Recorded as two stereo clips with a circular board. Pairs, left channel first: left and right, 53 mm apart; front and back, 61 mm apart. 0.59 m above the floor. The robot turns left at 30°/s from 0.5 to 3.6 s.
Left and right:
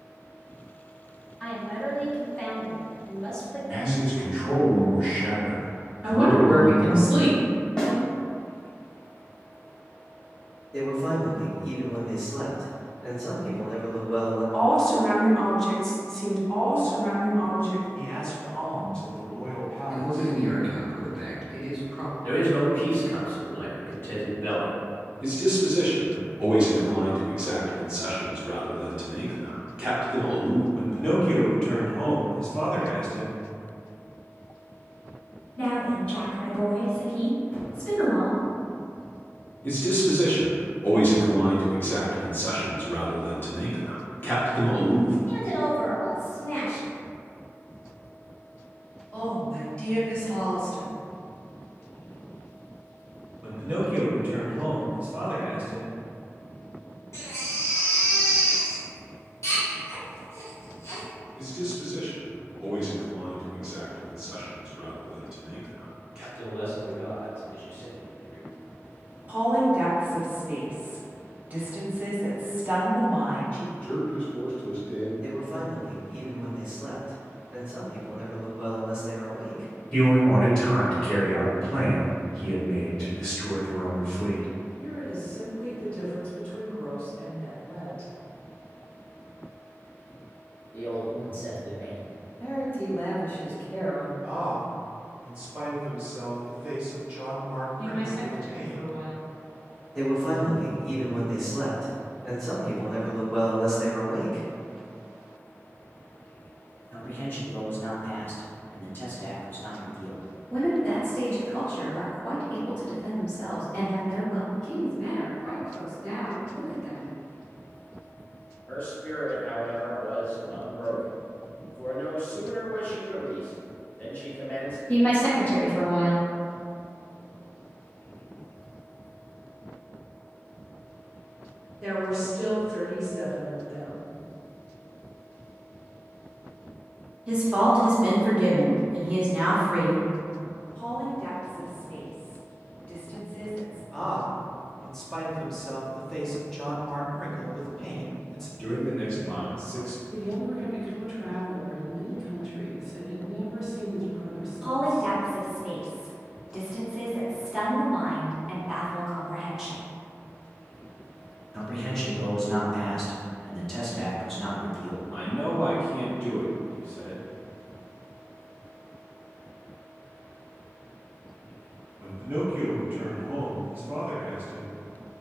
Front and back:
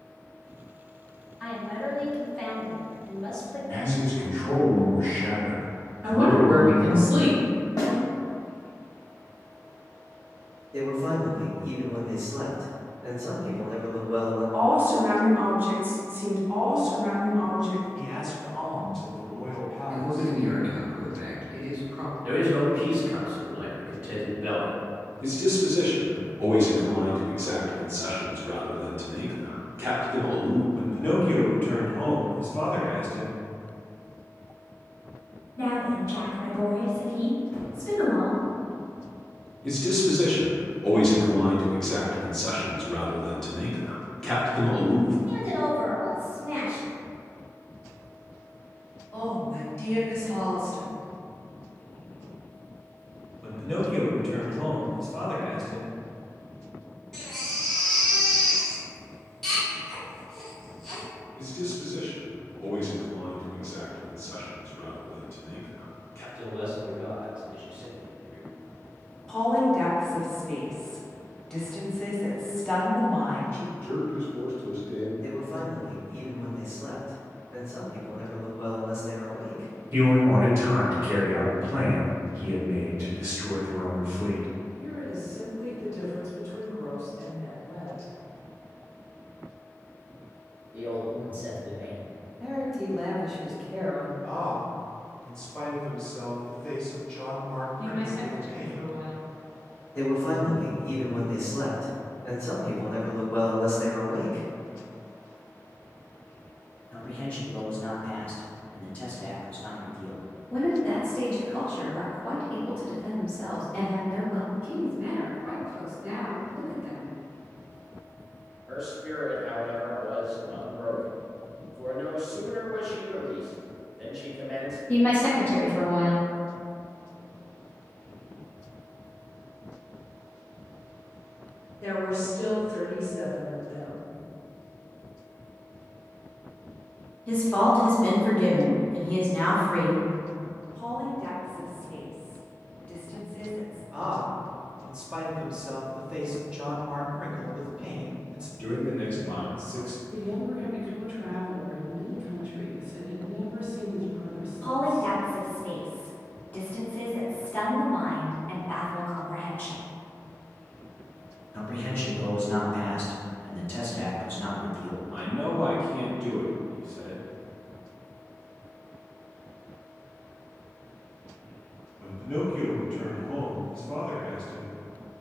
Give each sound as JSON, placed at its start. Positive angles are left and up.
{"t": 1.4, "sound": "a woman speaking", "azimuth_deg": 110, "distance_m": 0.7}
{"t": 3.7, "sound": "a man speaking", "azimuth_deg": -15, "distance_m": 1.6}
{"t": 6.0, "sound": "a woman speaking", "azimuth_deg": -150, "distance_m": 1.4}
{"t": 7.8, "sound": "a snare drum", "azimuth_deg": 15, "distance_m": 0.8}
{"t": 10.7, "sound": "a man speaking", "azimuth_deg": 165, "distance_m": 0.9}
{"t": 14.5, "sound": "a woman speaking", "azimuth_deg": 165, "distance_m": 0.6}
{"t": 16.5, "sound": "a woman speaking", "azimuth_deg": 105, "distance_m": 1.2}
{"t": 17.9, "sound": "a man speaking", "azimuth_deg": 70, "distance_m": 0.6}
{"t": 19.9, "sound": "a man speaking", "azimuth_deg": -160, "distance_m": 0.7}
{"t": 22.2, "sound": "a man speaking", "azimuth_deg": 115, "distance_m": 1.7}
{"t": 25.2, "sound": "a man speaking", "azimuth_deg": -160, "distance_m": 1.0}
{"t": 30.7, "sound": "a man speaking", "azimuth_deg": 30, "distance_m": 0.8}
{"t": 35.6, "sound": "a woman speaking", "azimuth_deg": 25, "distance_m": 1.8}
{"t": 37.5, "sound": "a gunshot", "azimuth_deg": 60, "distance_m": 0.8}
{"t": 39.6, "sound": "a man speaking", "azimuth_deg": 75, "distance_m": 0.9}
{"t": 45.3, "sound": "a woman speaking", "azimuth_deg": 125, "distance_m": 1.6}
{"t": 49.1, "sound": "a woman speaking", "azimuth_deg": 20, "distance_m": 1.9}
{"t": 53.4, "sound": "a man speaking", "azimuth_deg": -80, "distance_m": 0.8}
{"t": 57.1, "sound": "a baby crying", "azimuth_deg": 80, "distance_m": 0.9}
{"t": 61.4, "sound": "a man speaking", "azimuth_deg": -15, "distance_m": 1.1}
{"t": 66.3, "sound": "a man speaking", "azimuth_deg": 115, "distance_m": 1.2}
{"t": 69.3, "sound": "a woman speaking", "azimuth_deg": -75, "distance_m": 0.9}
{"t": 73.5, "sound": "a man speaking", "azimuth_deg": 35, "distance_m": 1.6}
{"t": 75.2, "sound": "a man speaking", "azimuth_deg": -25, "distance_m": 1.6}
{"t": 79.9, "sound": "a man speaking", "azimuth_deg": 165, "distance_m": 1.3}
{"t": 84.8, "sound": "a woman speaking", "azimuth_deg": 25, "distance_m": 1.8}
{"t": 90.7, "sound": "a man speaking", "azimuth_deg": 125, "distance_m": 1.1}
{"t": 92.4, "sound": "a man speaking", "azimuth_deg": 95, "distance_m": 0.7}
{"t": 94.2, "sound": "a man speaking", "azimuth_deg": -50, "distance_m": 1.1}
{"t": 97.8, "sound": "a woman speaking", "azimuth_deg": 160, "distance_m": 1.5}
{"t": 100.0, "sound": "a man speaking", "azimuth_deg": 10, "distance_m": 1.7}
{"t": 106.9, "sound": "a man speaking", "azimuth_deg": 60, "distance_m": 1.1}
{"t": 110.5, "sound": "a woman speaking", "azimuth_deg": 45, "distance_m": 1.0}
{"t": 114.5, "sound": "a woman speaking", "azimuth_deg": 160, "distance_m": 1.5}
{"t": 118.7, "sound": "a man speaking", "azimuth_deg": 95, "distance_m": 0.7}
{"t": 124.9, "sound": "a woman speaking", "azimuth_deg": 45, "distance_m": 0.9}
{"t": 131.8, "sound": "a woman speaking", "azimuth_deg": 0, "distance_m": 1.3}
{"t": 137.3, "sound": "a woman speaking", "azimuth_deg": -40, "distance_m": 0.7}
{"t": 140.8, "sound": "a woman speaking", "azimuth_deg": 45, "distance_m": 1.1}
{"t": 143.9, "sound": "a man speaking", "azimuth_deg": 150, "distance_m": 0.5}
{"t": 148.6, "sound": "a man speaking", "azimuth_deg": 35, "distance_m": 1.3}
{"t": 150.1, "sound": "a woman speaking", "azimuth_deg": 180, "distance_m": 0.6}
{"t": 154.6, "sound": "a woman speaking", "azimuth_deg": -15, "distance_m": 0.6}
{"t": 161.5, "sound": "a man speaking", "azimuth_deg": 15, "distance_m": 0.9}
{"t": 165.1, "sound": "a man speaking", "azimuth_deg": 80, "distance_m": 1.0}
{"t": 172.0, "sound": "a man speaking", "azimuth_deg": -65, "distance_m": 0.8}